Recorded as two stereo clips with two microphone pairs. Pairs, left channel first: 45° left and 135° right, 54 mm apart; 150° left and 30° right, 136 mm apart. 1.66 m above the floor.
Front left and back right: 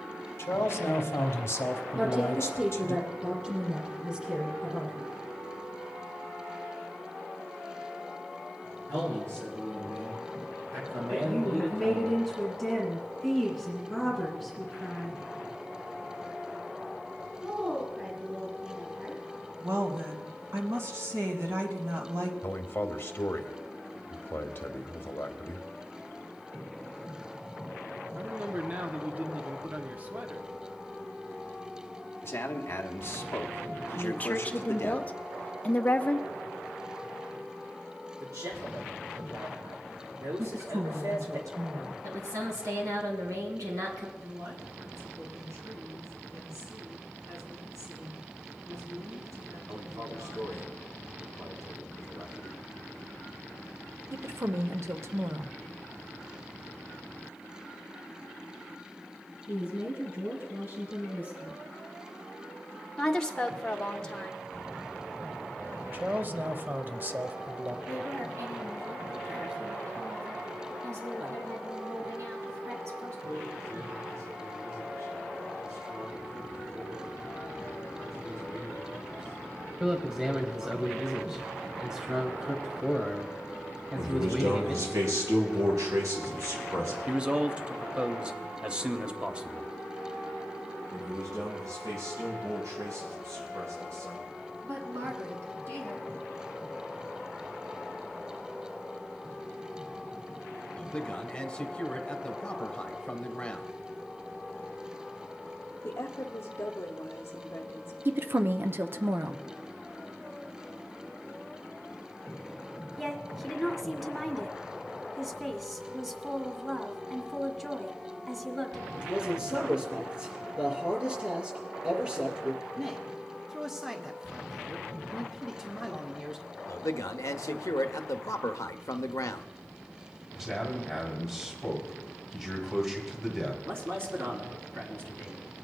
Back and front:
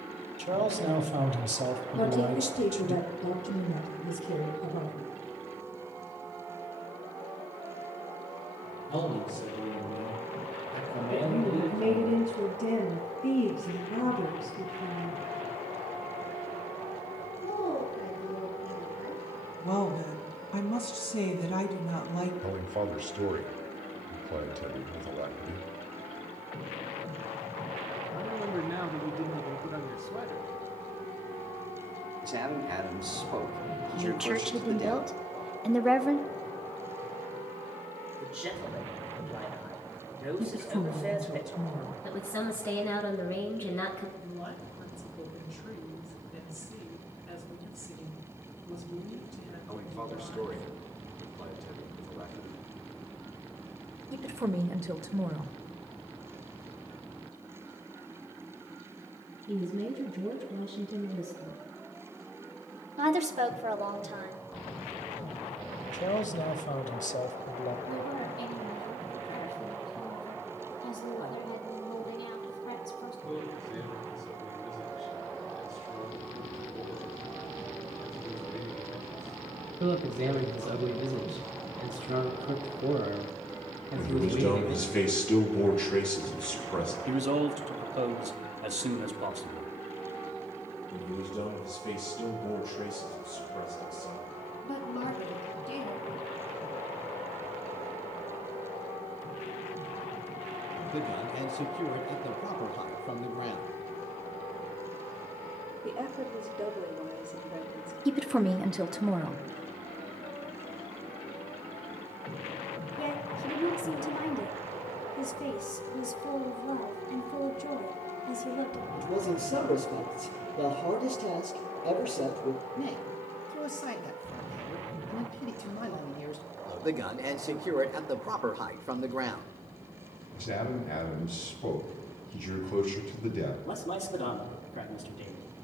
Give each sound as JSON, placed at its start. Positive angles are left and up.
{"t": 0.4, "sound": "a man speaking", "azimuth_deg": 5, "distance_m": 1.1}
{"t": 1.9, "sound": "a woman speaking", "azimuth_deg": 155, "distance_m": 5.0}
{"t": 8.9, "sound": "a man speaking", "azimuth_deg": -160, "distance_m": 4.5}
{"t": 11.1, "sound": "a woman speaking", "azimuth_deg": 135, "distance_m": 1.8}
{"t": 17.4, "sound": "a woman speaking", "azimuth_deg": 160, "distance_m": 4.0}
{"t": 19.6, "sound": "a woman speaking", "azimuth_deg": -165, "distance_m": 2.0}
{"t": 22.4, "sound": "a man speaking", "azimuth_deg": -5, "distance_m": 0.9}
{"t": 28.1, "sound": "a man speaking", "azimuth_deg": -90, "distance_m": 0.6}
{"t": 32.2, "sound": "a man speaking", "azimuth_deg": 20, "distance_m": 0.9}
{"t": 34.0, "sound": "a woman speaking", "azimuth_deg": 50, "distance_m": 0.6}
{"t": 38.2, "sound": "a man speaking", "azimuth_deg": -110, "distance_m": 3.5}
{"t": 40.4, "sound": "a woman speaking", "azimuth_deg": -115, "distance_m": 1.8}
{"t": 42.0, "sound": "a woman speaking", "azimuth_deg": -135, "distance_m": 3.5}
{"t": 44.2, "sound": "a woman speaking", "azimuth_deg": -120, "distance_m": 4.5}
{"t": 49.7, "sound": "a man speaking", "azimuth_deg": -120, "distance_m": 3.0}
{"t": 54.1, "sound": "a woman speaking", "azimuth_deg": -100, "distance_m": 0.7}
{"t": 59.5, "sound": "a woman speaking", "azimuth_deg": -90, "distance_m": 3.0}
{"t": 63.0, "sound": "a woman speaking", "azimuth_deg": -30, "distance_m": 1.0}
{"t": 65.9, "sound": "a man speaking", "azimuth_deg": 175, "distance_m": 0.8}
{"t": 67.9, "sound": "a woman speaking", "azimuth_deg": -150, "distance_m": 4.5}
{"t": 73.2, "sound": "a man speaking", "azimuth_deg": -125, "distance_m": 6.0}
{"t": 79.8, "sound": "a man speaking", "azimuth_deg": -60, "distance_m": 1.1}
{"t": 84.0, "sound": "a man speaking", "azimuth_deg": -130, "distance_m": 5.0}
{"t": 87.1, "sound": "a man speaking", "azimuth_deg": -65, "distance_m": 0.9}
{"t": 90.9, "sound": "a man speaking", "azimuth_deg": -150, "distance_m": 5.5}
{"t": 94.6, "sound": "a woman speaking", "azimuth_deg": -175, "distance_m": 3.5}
{"t": 100.7, "sound": "a man speaking", "azimuth_deg": 115, "distance_m": 1.1}
{"t": 105.8, "sound": "a woman speaking", "azimuth_deg": 20, "distance_m": 1.0}
{"t": 108.0, "sound": "a woman speaking", "azimuth_deg": -115, "distance_m": 0.5}
{"t": 113.0, "sound": "a woman speaking", "azimuth_deg": 145, "distance_m": 2.0}
{"t": 118.9, "sound": "a man speaking", "azimuth_deg": 155, "distance_m": 5.5}
{"t": 122.8, "sound": "a man speaking", "azimuth_deg": 145, "distance_m": 0.8}
{"t": 126.7, "sound": "a man speaking", "azimuth_deg": 35, "distance_m": 0.7}
{"t": 130.3, "sound": "a man speaking", "azimuth_deg": 145, "distance_m": 1.8}
{"t": 133.7, "sound": "a man speaking", "azimuth_deg": 180, "distance_m": 3.0}